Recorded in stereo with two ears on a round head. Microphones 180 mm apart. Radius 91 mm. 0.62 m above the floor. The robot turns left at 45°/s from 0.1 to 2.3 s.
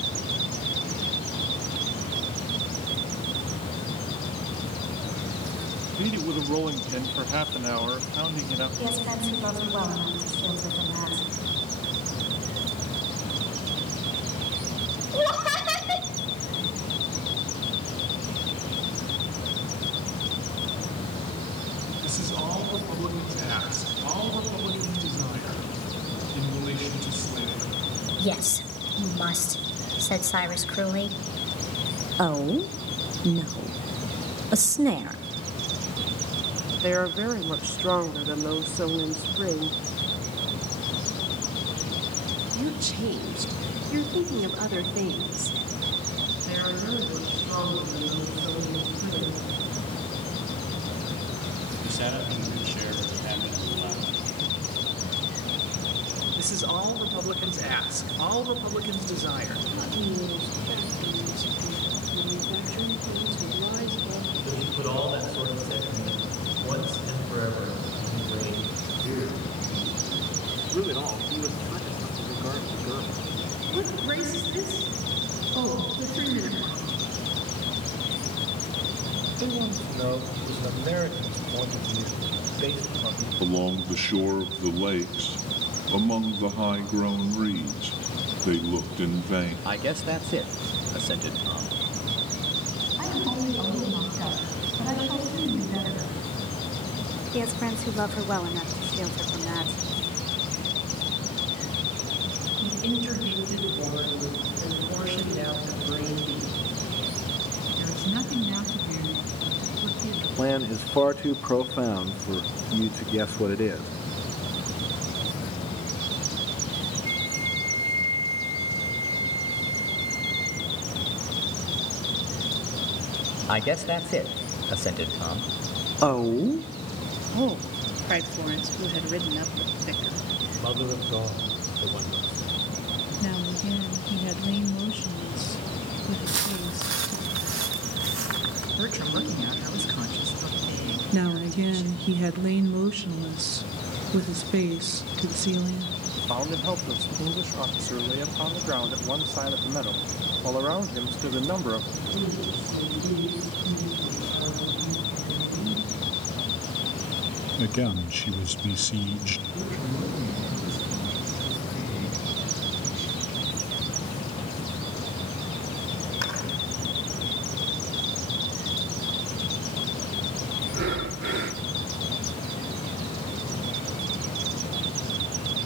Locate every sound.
6.0 s a man speaking: 30° right (ahead or behind), 0.7 m
8.8 s a woman speaking: 25° right (ahead or behind), 5 m
15.1 s laughter: centre (ahead or behind), 1.3 m
22.0 s a man speaking: 30° right (ahead or behind), 6.5 m
28.2 s a woman speaking: 20° left (ahead or behind), 1.2 m
32.2 s a woman speaking: 15° right (ahead or behind), 0.8 m
36.8 s a woman speaking: 10° right (ahead or behind), 0.6 m
42.5 s a woman speaking: 45° right (ahead or behind), 1.9 m
46.5 s a woman speaking: 40° right (ahead or behind), 5 m
51.8 s a man speaking: 40° right (ahead or behind), 4.5 m
56.4 s a man speaking: 55° right (ahead or behind), 2 m
59.7 s a woman speaking: 50° right (ahead or behind), 2.0 m
64.5 s a man speaking: 30° right (ahead or behind), 8 m
69.0 s a man speaking: 40° right (ahead or behind), 9.5 m
70.7 s a man speaking: 10° right (ahead or behind), 1.6 m
73.7 s a woman speaking: 25° right (ahead or behind), 8.5 m
79.3 s a man speaking: 35° right (ahead or behind), 2.5 m
83.4 s a man speaking: 30° right (ahead or behind), 1.2 m
89.7 s a man speaking: 25° right (ahead or behind), 0.7 m
93.0 s a woman speaking: 15° right (ahead or behind), 6 m
97.3 s a woman speaking: 5° left (ahead or behind), 0.8 m
102.6 s a woman speaking: 40° right (ahead or behind), 5 m
107.8 s a woman speaking: 50° right (ahead or behind), 4 m
110.4 s a man speaking: 10° left (ahead or behind), 0.6 m
117.0 s a flute: 85° right, 5 m
123.5 s a man speaking: 15° left (ahead or behind), 1.0 m
126.0 s a woman speaking: 5° left (ahead or behind), 0.6 m
127.3 s a woman speaking: 40° right (ahead or behind), 0.9 m
130.6 s a man speaking: 30° right (ahead or behind), 2 m
133.2 s a woman speaking: 40° left (ahead or behind), 0.8 m
136.3 s footsteps: 60° right (ahead or behind), 1.3 m; by 138.7 s 65° right (ahead or behind), 2 m
138.8 s a woman speaking: 65° right (ahead or behind), 4 m
141.1 s a woman speaking: 55° right (ahead or behind), 1.0 m
146.3 s a man speaking: 15° right (ahead or behind), 0.6 m
151.9 s a man speaking: 80° right, 8.5 m
157.6 s a man speaking: 35° left (ahead or behind), 0.7 m
159.5 s a woman speaking: 15° right (ahead or behind), 9.5 m
166.2 s a clap: 50° right (ahead or behind), 7 m
170.7 s breathing: 50° right (ahead or behind), 0.5 m